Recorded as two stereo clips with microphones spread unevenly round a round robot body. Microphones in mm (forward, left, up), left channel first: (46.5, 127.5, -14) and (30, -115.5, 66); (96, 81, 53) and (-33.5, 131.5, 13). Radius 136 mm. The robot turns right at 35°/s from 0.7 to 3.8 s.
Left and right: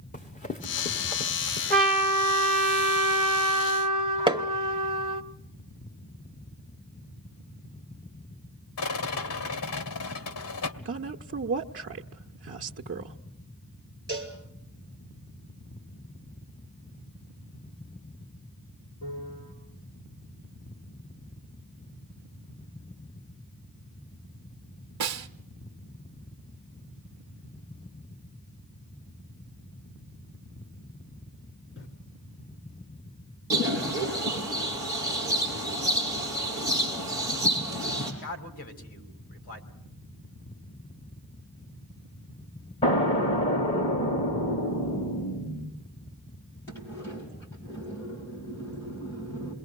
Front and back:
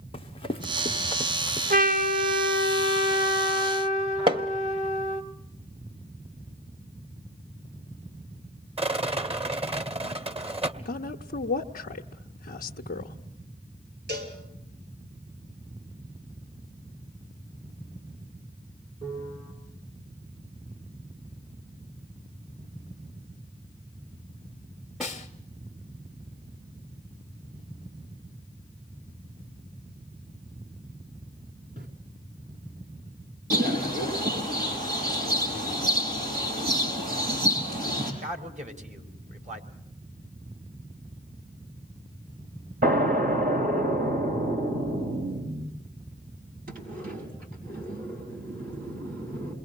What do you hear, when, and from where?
0.1 s running footsteps: 25° left, 3 m; by 1.6 s 55° left, 5 m
1.7 s a trumpet: 170° left, 1.3 m; by 5.2 s 120° right, 1.3 m
4.3 s hammering: 130° right, 0.5 m
8.8 s a rattle: 115° left, 1.9 m
10.8 s a woman speaking: 50° right, 0.9 m
14.1 s a cowbell: 170° right, 4 m
19.0 s a piano: 140° left, 9 m
25.0 s a snare drum: 110° right, 1.0 m
31.8 s breathing: 135° left, 2.5 m
33.5 s a bird: 170° right, 5.5 m
38.2 s a man speaking: 135° left, 4 m
42.8 s an explosion: 155° left, 3 m
46.7 s a sliding door: 165° left, 5 m